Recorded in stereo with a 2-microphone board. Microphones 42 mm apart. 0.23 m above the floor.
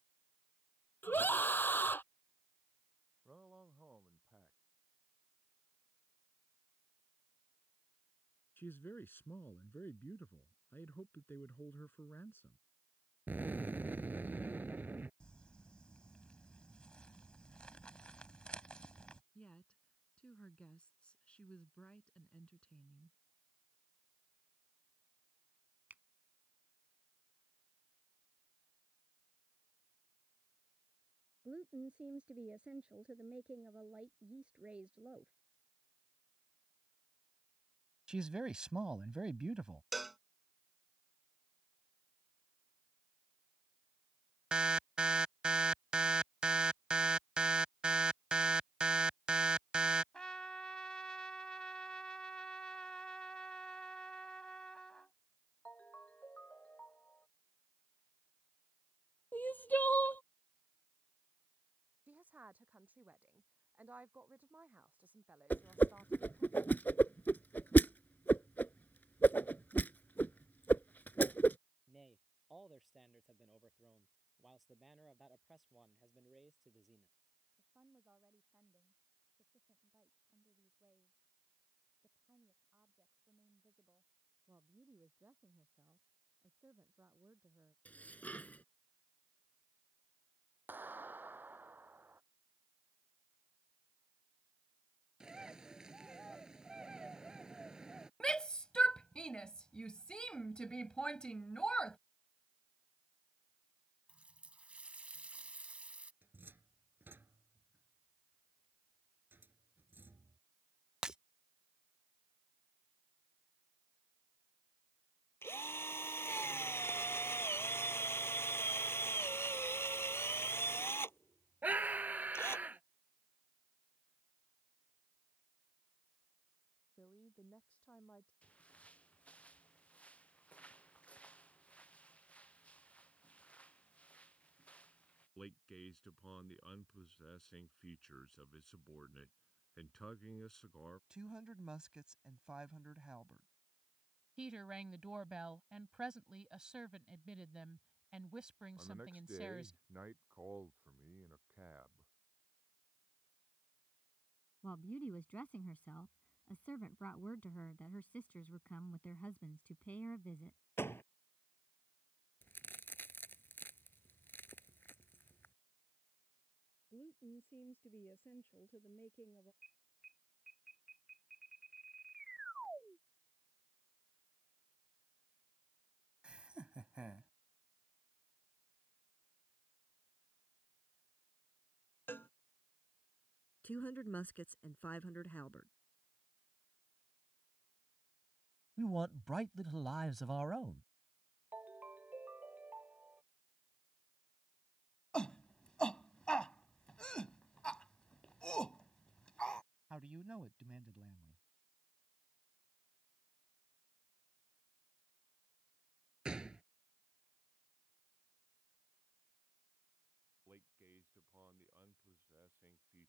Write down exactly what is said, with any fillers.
Run along home and pack. She is very small and very beautiful. I had hoped that they would hold her for ransom. Yet, to her guests, she was bright and entertaining. Gluten seems to be essential to the making of a light yeast-raised loaf. She is very small and very beautiful. Please don't! She has had her country wedding, and I've got rid of my house to some fellows who are starting. Nay, all their standards have been overthrown, whilst the banner of that oppressed one has been raised to the zenith. The sun was already sending sufficient light under these waves. The tiniest objects remained visible. While Beauty was dressing herself, a servant brought word to her. Mister Penis, you seem to be pointing north. Billy, the next time I... Blake gazed upon the unpossessing features of his subordinate, and tugging a cigar... Two hundred muskets and five hundred halberds. Peter rang the doorbell, and presently a servant admitted them, and whispering on something in Sarah's... Knight called for me in a cab. While Beauty was dressing herself, a servant brought word to her that her sisters were come with their husbands to pay her a visit. Gluten seems to be essential to the making of a... Two hundred muskets and five hundred halberds. We want bright little lives of our own. How do you know it? Demanded Lanley. Blake gazed upon the unpossessing features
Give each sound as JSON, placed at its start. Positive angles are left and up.
{"t": 1.0, "sound": "a scream", "side_deg": 60}
{"t": 3.2, "sound": "a man speaking", "side_deg": -15}
{"t": 8.6, "sound": "a man speaking", "side_deg": 60}
{"t": 13.3, "sound": "an explosion", "side_deg": -50}
{"t": 15.2, "sound": "crumpling", "side_deg": 25}
{"t": 19.4, "sound": "a woman speaking", "side_deg": 25}
{"t": 25.9, "sound": "a finger snap", "side_deg": -50}
{"t": 31.4, "sound": "a woman speaking", "side_deg": -25}
{"t": 38.1, "sound": "a man speaking", "side_deg": -20}
{"t": 39.9, "sound": "a cowbell", "side_deg": -5}
{"t": 44.5, "sound": "an alarm", "side_deg": -25}
{"t": 50.1, "sound": "a trumpet", "side_deg": 15}
{"t": 55.6, "sound": "a ringtone", "side_deg": 35}
{"t": 59.3, "sound": "crying", "side_deg": 45}
{"t": 62.1, "sound": "a woman speaking", "side_deg": -45}
{"t": 65.5, "sound": "a whoosh", "side_deg": 50}
{"t": 71.9, "sound": "a man speaking", "side_deg": -5}
{"t": 77.6, "sound": "a woman speaking", "side_deg": -35}
{"t": 84.5, "sound": "a woman speaking", "side_deg": -60}
{"t": 87.8, "sound": "dishes clattering", "side_deg": 40}
{"t": 90.7, "sound": "a clap", "side_deg": -50}
{"t": 95.2, "sound": "a bird", "side_deg": -15}
{"t": 98.2, "sound": "a shout", "side_deg": 20}
{"t": 104.1, "sound": "a running tap", "side_deg": -35}
{"t": 106.2, "sound": "a cupboard door", "side_deg": -55}
{"t": 111.0, "sound": "breaking glass", "side_deg": -20}
{"t": 115.4, "sound": "a drill", "side_deg": 80}
{"t": 121.6, "sound": "a scream", "side_deg": -45}
{"t": 127.0, "sound": "a woman speaking", "side_deg": 30}
{"t": 128.4, "sound": "footsteps", "side_deg": 30}
{"t": 135.4, "sound": "a man speaking", "side_deg": 10}
{"t": 141.1, "sound": "a woman speaking", "side_deg": -20}
{"t": 144.4, "sound": "a woman speaking", "side_deg": -20}
{"t": 148.8, "sound": "a man speaking", "side_deg": -40}
{"t": 154.6, "sound": "a woman speaking", "side_deg": 40}
{"t": 160.8, "sound": "a door slam", "side_deg": 75}
{"t": 162.4, "sound": "a crack", "side_deg": 55}
{"t": 166.9, "sound": "a woman speaking", "side_deg": 55}
{"t": 169.6, "sound": "an alarm", "side_deg": 0}
{"t": 176.2, "sound": "laughter", "side_deg": -30}
{"t": 182.1, "sound": "a cowbell", "side_deg": 60}
{"t": 183.6, "sound": "a woman speaking", "side_deg": 45}
{"t": 188.8, "sound": "a man speaking", "side_deg": 0}
{"t": 191.5, "sound": "a ringtone", "side_deg": -45}
{"t": 195.1, "sound": "a shout", "side_deg": 25}
{"t": 199.9, "sound": "a man speaking", "side_deg": -25}
{"t": 206.2, "sound": "a gunshot", "side_deg": -20}
{"t": 210.5, "sound": "a man speaking", "side_deg": -65}